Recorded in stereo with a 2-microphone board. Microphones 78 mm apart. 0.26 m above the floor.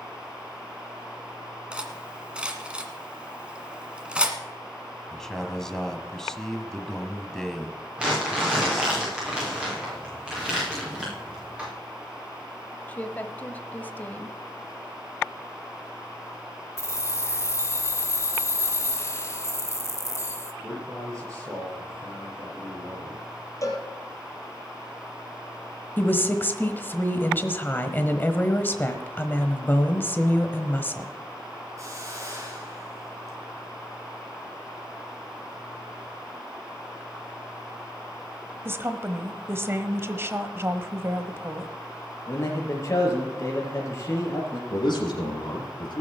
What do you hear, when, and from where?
1.7 s cutlery clinking: 15° right (ahead or behind), 1.7 m
5.1 s a man speaking: 5° left (ahead or behind), 1.4 m
8.0 s crumpling: 15° right (ahead or behind), 6 m
12.9 s a woman speaking: 20° left (ahead or behind), 1.0 m
16.8 s keys jangling: 35° left (ahead or behind), 1.2 m
20.6 s a man speaking: 40° right (ahead or behind), 6 m
23.6 s a cowbell: 45° left (ahead or behind), 2 m
26.0 s a woman speaking: 25° left (ahead or behind), 1.1 m
31.8 s a hiss: 40° right (ahead or behind), 4.5 m
38.6 s a woman speaking: 30° right (ahead or behind), 1.0 m
42.3 s a man speaking: 40° left (ahead or behind), 4.5 m
44.7 s a man speaking: 70° left (ahead or behind), 5 m